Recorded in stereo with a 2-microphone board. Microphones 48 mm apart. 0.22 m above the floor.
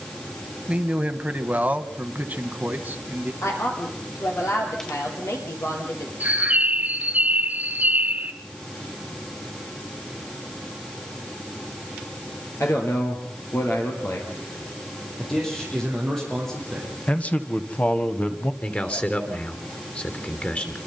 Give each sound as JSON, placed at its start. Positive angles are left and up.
{"t": 0.7, "sound": "a man speaking", "side_deg": -25, "distance_m": 1.3}
{"t": 3.4, "sound": "a woman speaking", "side_deg": 75, "distance_m": 7.0}
{"t": 6.2, "sound": "a bird", "side_deg": -30, "distance_m": 1.6}
{"t": 12.6, "sound": "a man speaking", "side_deg": 60, "distance_m": 6.0}
{"t": 15.2, "sound": "a man speaking", "side_deg": 10, "distance_m": 8.5}
{"t": 17.1, "sound": "a man speaking", "side_deg": 30, "distance_m": 1.5}
{"t": 18.6, "sound": "a man speaking", "side_deg": 30, "distance_m": 3.0}